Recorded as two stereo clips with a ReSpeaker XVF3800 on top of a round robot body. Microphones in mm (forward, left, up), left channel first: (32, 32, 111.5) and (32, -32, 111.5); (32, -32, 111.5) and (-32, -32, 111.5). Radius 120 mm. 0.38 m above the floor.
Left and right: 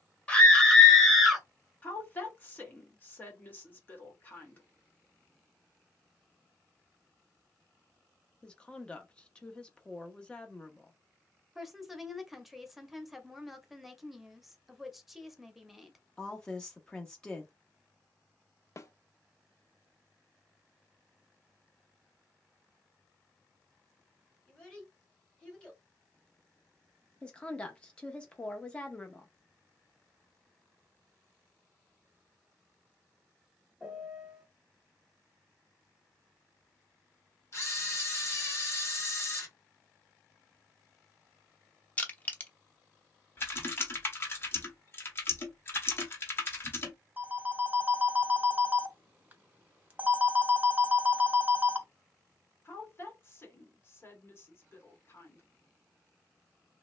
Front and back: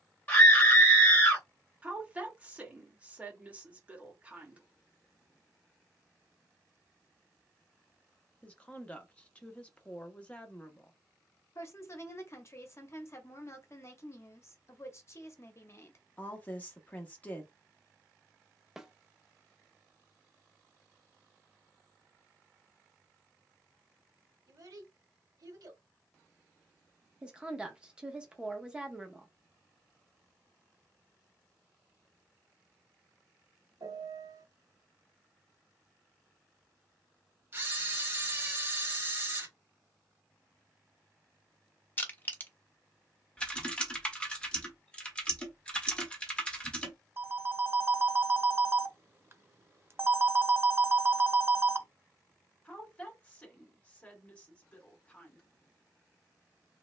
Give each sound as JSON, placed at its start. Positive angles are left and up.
{"t": 0.3, "sound": "a scream", "azimuth_deg": 40, "distance_m": 1.6}
{"t": 1.8, "sound": "a woman speaking", "azimuth_deg": 125, "distance_m": 1.6}
{"t": 8.4, "sound": "a woman speaking", "azimuth_deg": 40, "distance_m": 0.8}
{"t": 11.6, "sound": "a woman speaking", "azimuth_deg": -5, "distance_m": 1.0}
{"t": 16.2, "sound": "a woman speaking", "azimuth_deg": 30, "distance_m": 0.9}
{"t": 18.8, "sound": "a snare drum", "azimuth_deg": 95, "distance_m": 0.6}
{"t": 24.5, "sound": "a child speaking", "azimuth_deg": 165, "distance_m": 1.8}
{"t": 27.2, "sound": "a woman speaking", "azimuth_deg": 130, "distance_m": 0.8}
{"t": 33.8, "sound": "a piano", "azimuth_deg": -175, "distance_m": 1.6}
{"t": 37.5, "sound": "a camera shutter", "azimuth_deg": 130, "distance_m": 1.7}
{"t": 42.0, "sound": "crushing", "azimuth_deg": 40, "distance_m": 1.0}
{"t": 43.4, "sound": "typing on a keyboard", "azimuth_deg": 65, "distance_m": 1.1}
{"t": 47.2, "sound": "a phone ringing", "azimuth_deg": -150, "distance_m": 0.9}
{"t": 52.6, "sound": "a woman speaking", "azimuth_deg": 60, "distance_m": 1.5}